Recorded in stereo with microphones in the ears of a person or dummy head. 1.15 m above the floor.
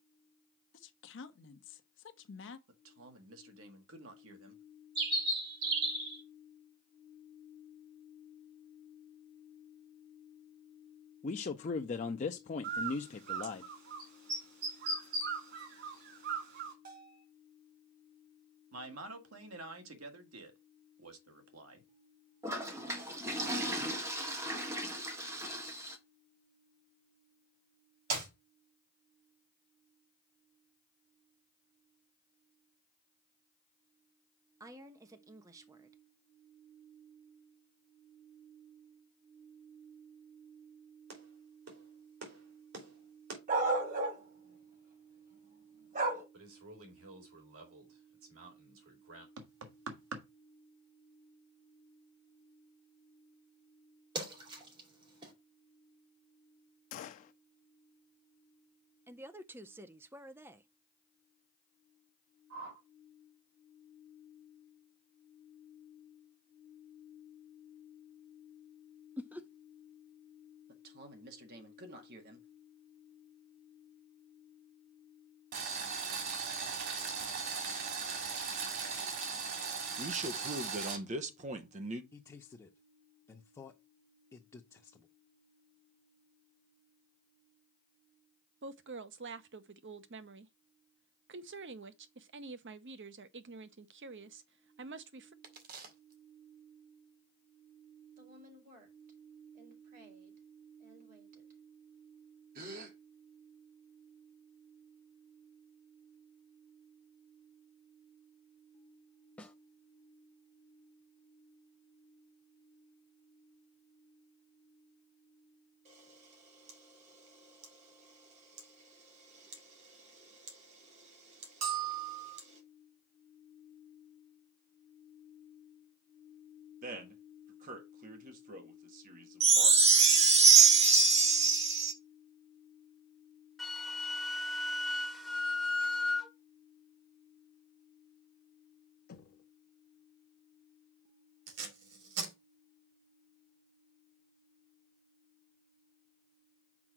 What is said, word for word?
Such countenance, such math. But Tom and Mister Damon could not hear them. We shall prove that on this point the newspaper lied. My monoplane and I together did, was the reply. Iron is an English word. But its rolling hills were leveled, its mountains were ground. And the other two cities, where are they? But Tom and Mister Damon could not hear them. We shall prove that on this point the new... He tasted it and thought it detestable. Both girls laughed over the old memory, concerning which, if any of my readers are ignorant and curious, I must refer... The woman worked and prayed and waited. Then, Kurt cleared his throat with a series of barks.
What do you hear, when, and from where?
0.7 s a woman speaking: 60° left (ahead or behind), 1.1 m
2.7 s a man speaking: 75° right (ahead or behind), 1.9 m
5.0 s a bird: 60° right (ahead or behind), 5 m
11.2 s a man speaking: 35° left (ahead or behind), 0.5 m
12.6 s a bird: 65° right (ahead or behind), 2.5 m
16.9 s a bell: 55° right (ahead or behind), 3 m
18.7 s a man speaking: 80° right, 1.7 m
22.4 s a toilet flushing: 15° right (ahead or behind), 1.9 m
28.1 s a clap: 50° right (ahead or behind), 4.5 m
34.6 s a woman speaking: 20° right (ahead or behind), 1.0 m
41.1 s a clap: 85° right, 3 m
43.5 s a dog barking: 50° right (ahead or behind), 2.5 m
46.3 s a man speaking: 80° right, 4 m
49.4 s knocking: 85° right, 1.5 m
54.1 s a splash: 30° right (ahead or behind), 3.5 m
56.9 s a gunshot: 45° left (ahead or behind), 0.6 m
59.1 s a woman speaking: 15° right (ahead or behind), 0.7 m
62.5 s a whoosh: 90° right, 4 m
69.2 s laughter: 10° right (ahead or behind), 0.6 m
70.7 s a man speaking: 55° right (ahead or behind), 2.5 m
75.5 s boiling: 60° right (ahead or behind), 2.0 m
80.0 s a man speaking: 40° right (ahead or behind), 1.1 m
82.1 s a man speaking: 20° left (ahead or behind), 0.6 m
88.6 s a woman speaking: 55° right (ahead or behind), 0.7 m
95.4 s a crack: 55° right (ahead or behind), 1.9 m
98.2 s a woman speaking: 50° right (ahead or behind), 3.5 m
102.5 s a gasp: 50° right (ahead or behind), 3.5 m
109.4 s a snare drum: 10° left (ahead or behind), 0.8 m
115.8 s a camera shutter: 40° right (ahead or behind), 3 m
121.6 s a bell: 85° right, 4 m
126.8 s a man speaking: 45° right (ahead or behind), 2.0 m
129.4 s a chime: 30° right (ahead or behind), 0.6 m
133.6 s a flute: centre (ahead or behind), 0.7 m
139.1 s knocking: 50° left (ahead or behind), 0.9 m
141.5 s tape being pulled: 60° right (ahead or behind), 3 m